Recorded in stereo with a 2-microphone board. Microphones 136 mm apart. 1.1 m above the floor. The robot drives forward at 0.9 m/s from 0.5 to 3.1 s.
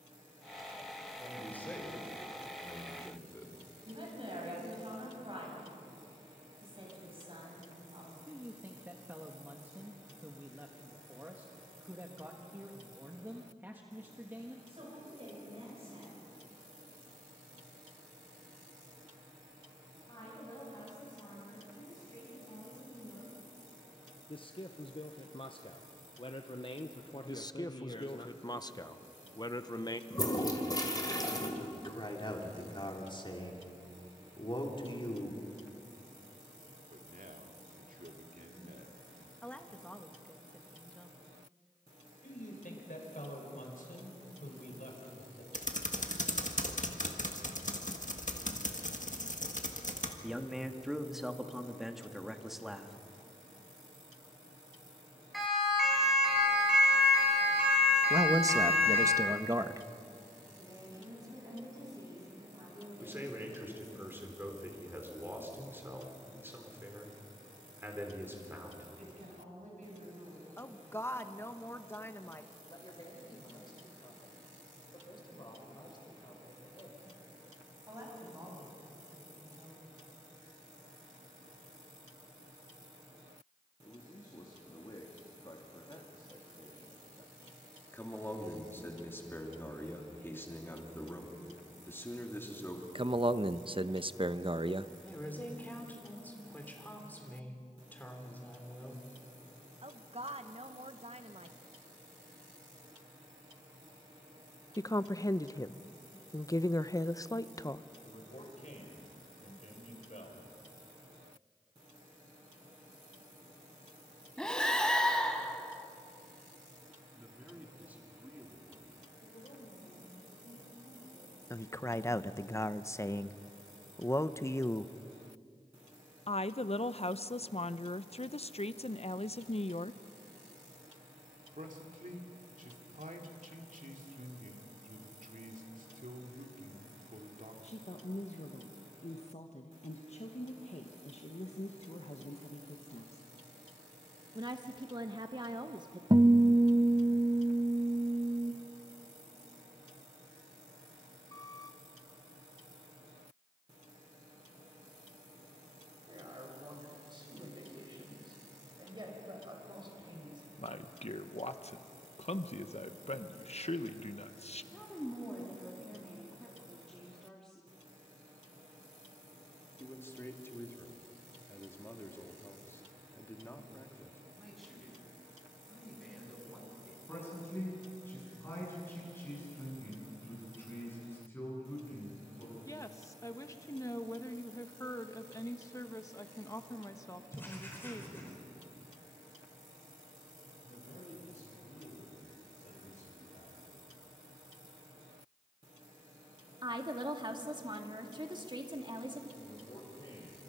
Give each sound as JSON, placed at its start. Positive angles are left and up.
{"t": 1.2, "sound": "a man speaking", "side_deg": 15, "distance_m": 5.0}
{"t": 3.9, "sound": "a woman speaking", "side_deg": -40, "distance_m": 8.0}
{"t": 8.3, "sound": "a man speaking", "side_deg": -15, "distance_m": 1.4}
{"t": 14.7, "sound": "a woman speaking", "side_deg": -45, "distance_m": 6.0}
{"t": 20.1, "sound": "a woman speaking", "side_deg": 30, "distance_m": 6.0}
{"t": 24.3, "sound": "a man speaking", "side_deg": 40, "distance_m": 0.9}
{"t": 27.3, "sound": "a man speaking", "side_deg": 30, "distance_m": 0.9}
{"t": 30.1, "sound": "a toilet flushing", "side_deg": 30, "distance_m": 3.0}
{"t": 31.6, "sound": "a man speaking", "side_deg": 35, "distance_m": 3.0}
{"t": 36.9, "sound": "a man speaking", "side_deg": -85, "distance_m": 2.5}
{"t": 39.4, "sound": "a woman speaking", "side_deg": 10, "distance_m": 1.5}
{"t": 42.2, "sound": "a man speaking", "side_deg": 80, "distance_m": 5.5}
{"t": 45.5, "sound": "typing on a keyboard", "side_deg": 65, "distance_m": 1.7}
{"t": 50.2, "sound": "a man speaking", "side_deg": 0, "distance_m": 1.5}
{"t": 55.3, "sound": "a siren", "side_deg": 0, "distance_m": 7.5}
{"t": 58.1, "sound": "a man speaking", "side_deg": -25, "distance_m": 0.9}
{"t": 60.4, "sound": "a woman speaking", "side_deg": -25, "distance_m": 9.5}
{"t": 63.0, "sound": "a man speaking", "side_deg": -15, "distance_m": 3.5}
{"t": 69.0, "sound": "a woman speaking", "side_deg": -70, "distance_m": 8.0}
{"t": 70.6, "sound": "a woman speaking", "side_deg": 20, "distance_m": 1.1}
{"t": 72.7, "sound": "a man speaking", "side_deg": 35, "distance_m": 5.5}
{"t": 77.9, "sound": "a woman speaking", "side_deg": -25, "distance_m": 7.0}
{"t": 83.8, "sound": "a man speaking", "side_deg": 30, "distance_m": 2.0}
{"t": 87.9, "sound": "a man speaking", "side_deg": 15, "distance_m": 3.0}
{"t": 93.0, "sound": "a man speaking", "side_deg": -40, "distance_m": 0.6}
{"t": 95.1, "sound": "a woman speaking", "side_deg": 15, "distance_m": 3.5}
{"t": 99.8, "sound": "a woman speaking", "side_deg": -50, "distance_m": 1.0}
{"t": 104.8, "sound": "a woman speaking", "side_deg": 25, "distance_m": 0.6}
{"t": 108.0, "sound": "a man speaking", "side_deg": 60, "distance_m": 4.5}
{"t": 114.4, "sound": "breathing", "side_deg": 5, "distance_m": 1.7}
{"t": 117.1, "sound": "a man speaking", "side_deg": -10, "distance_m": 2.5}
{"t": 119.2, "sound": "a woman speaking", "side_deg": 60, "distance_m": 5.5}
{"t": 121.5, "sound": "a man speaking", "side_deg": 20, "distance_m": 0.6}
{"t": 126.3, "sound": "a woman speaking", "side_deg": 50, "distance_m": 0.5}
{"t": 131.5, "sound": "a man speaking", "side_deg": -75, "distance_m": 2.5}
{"t": 137.6, "sound": "a woman speaking", "side_deg": 55, "distance_m": 1.2}
{"t": 144.3, "sound": "a woman speaking", "side_deg": -35, "distance_m": 0.7}
{"t": 146.1, "sound": "a guitar", "side_deg": -30, "distance_m": 1.0}
{"t": 151.3, "sound": "a squeak", "side_deg": 25, "distance_m": 0.6}
{"t": 156.1, "sound": "a man speaking", "side_deg": -35, "distance_m": 5.5}
{"t": 160.6, "sound": "a man speaking", "side_deg": 50, "distance_m": 1.0}
{"t": 164.7, "sound": "a woman speaking", "side_deg": 5, "distance_m": 3.0}
{"t": 169.8, "sound": "a man speaking", "side_deg": 15, "distance_m": 1.9}
{"t": 174.3, "sound": "a man speaking", "side_deg": 0, "distance_m": 8.5}
{"t": 177.1, "sound": "a man speaking", "side_deg": 15, "distance_m": 8.5}
{"t": 182.7, "sound": "a woman speaking", "side_deg": 25, "distance_m": 1.2}
{"t": 187.3, "sound": "writing", "side_deg": 15, "distance_m": 4.5}
{"t": 190.6, "sound": "a man speaking", "side_deg": 70, "distance_m": 4.0}
{"t": 196.6, "sound": "a woman speaking", "side_deg": -35, "distance_m": 2.0}
{"t": 199.4, "sound": "a man speaking", "side_deg": 35, "distance_m": 4.5}